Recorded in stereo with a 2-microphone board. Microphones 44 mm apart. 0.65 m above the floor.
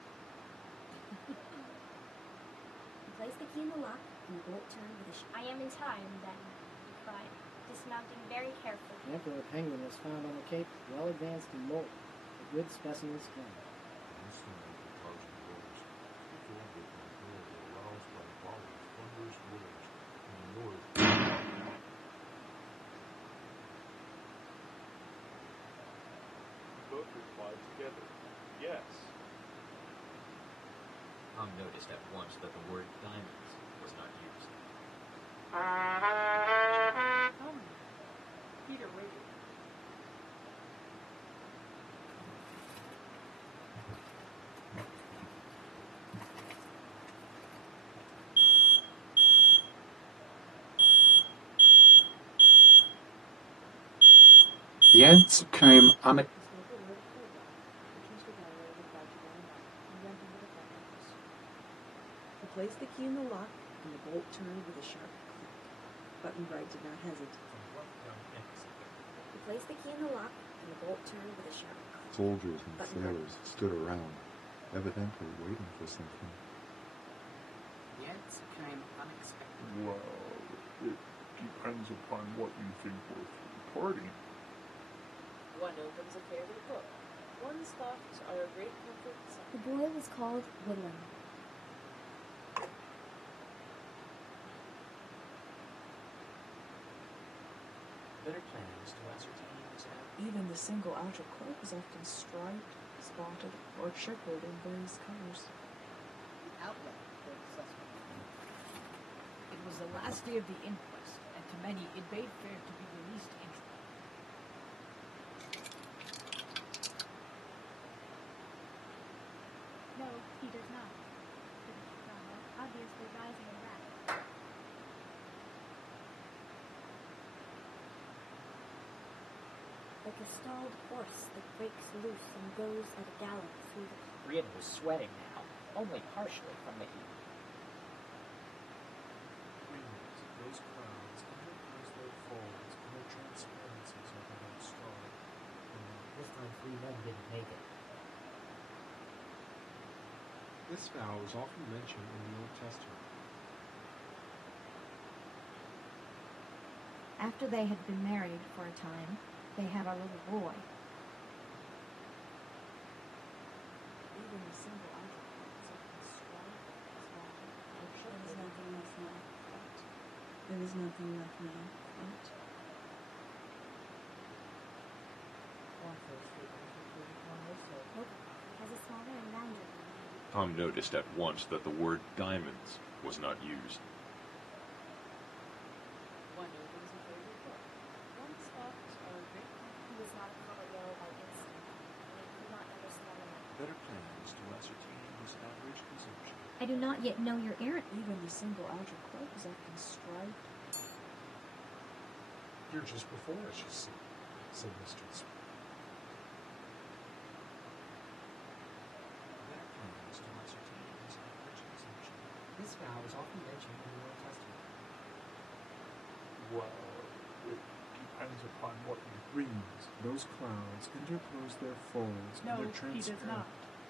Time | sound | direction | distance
0.9 | a giggle | 25° left (ahead or behind) | 1.2 m
3.1 | a woman speaking | 30° left (ahead or behind) | 1.3 m
5.3 | a woman speaking | 30° left (ahead or behind) | 1.7 m
9.1 | a man speaking | 20° left (ahead or behind) | 0.7 m
14.1 | a man speaking | 55° right (ahead or behind) | 1.7 m
20.9 | an explosion | 50° right (ahead or behind) | 0.5 m
26.7 | a man speaking | 15° right (ahead or behind) | 1.0 m
31.3 | a man speaking | 30° right (ahead or behind) | 1.6 m
35.5 | a trumpet | 5° right (ahead or behind) | 1.5 m
37.4 | a woman speaking | 50° right (ahead or behind) | 1.2 m
42.1 | boiling | 5° left (ahead or behind) | 1.6 m
48.4 | an alarm | 40° right (ahead or behind) | 0.8 m
54.9 | a man speaking | 20° left (ahead or behind) | 1.0 m
56.4 | a woman speaking | 10° right (ahead or behind) | 1.0 m
62.4 | a woman speaking | 20° left (ahead or behind) | 1.1 m
67.5 | a man speaking | 20° right (ahead or behind) | 1.7 m
69.3 | a woman speaking | 45° right (ahead or behind) | 1.6 m
72.1 | a man speaking | 30° left (ahead or behind) | 0.6 m
78.0 | a man speaking | 55° right (ahead or behind) | 1.7 m
79.6 | a man speaking | 40° right (ahead or behind) | 0.8 m
85.5 | a woman speaking | 10° left (ahead or behind) | 1.5 m
89.5 | a woman speaking | 10° right (ahead or behind) | 0.8 m
92.6 | a splash | 80° right | 1.1 m
98.2 | a man speaking | 5° left (ahead or behind) | 1.4 m
100.2 | a woman speaking | 15° right (ahead or behind) | 1.4 m
106.4 | a man speaking | 20° right (ahead or behind) | 0.8 m
107.9 | boiling | 30° right (ahead or behind) | 0.6 m
109.5 | a man speaking | 25° right (ahead or behind) | 0.6 m
115.4 | a crack | centre (ahead or behind) | 0.8 m
120.0 | a woman speaking | 20° left (ahead or behind) | 0.6 m
124.1 | a clap | 20° right (ahead or behind) | 1.5 m
130.0 | a woman speaking | 35° left (ahead or behind) | 1.4 m
134.2 | a man speaking | 25° right (ahead or behind) | 0.8 m
139.7 | a man speaking | 5° left (ahead or behind) | 1.5 m
146.2 | a man speaking | 45° left (ahead or behind) | 1.4 m
150.7 | a man speaking | 30° right (ahead or behind) | 1.0 m
157.2 | a woman speaking | 25° right (ahead or behind) | 0.6 m
164.2 | a woman speaking | 50° left (ahead or behind) | 1.0 m
168.1 | a woman speaking | 15° right (ahead or behind) | 1.8 m
170.5 | a woman speaking | 10° right (ahead or behind) | 1.9 m
175.8 | a woman speaking | 45° left (ahead or behind) | 1.0 m
177.9 | a woman speaking | 35° right (ahead or behind) | 1.2 m
180.3 | a man speaking | 25° left (ahead or behind) | 0.5 m
186.3 | a woman speaking | 20° right (ahead or behind) | 1.8 m
189.9 | a woman speaking | 30° left (ahead or behind) | 0.9 m
193.5 | a man speaking | 40° left (ahead or behind) | 0.8 m
196.6 | a woman speaking | 20° left (ahead or behind) | 0.5 m
197.9 | a woman speaking | 20° left (ahead or behind) | 0.7 m
200.7 | a chime | 75° right (ahead or behind) | 0.8 m
202.7 | a man speaking | 5° left (ahead or behind) | 1.6 m
209.4 | a man speaking | 15° right (ahead or behind) | 1.7 m
212.6 | a man speaking | 25° right (ahead or behind) | 1.8 m
216.3 | a man speaking | 15° right (ahead or behind) | 1.9 m
219.3 | a man speaking | 20° right (ahead or behind) | 0.7 m
222.4 | a woman speaking | 25° left (ahead or behind) | 0.6 m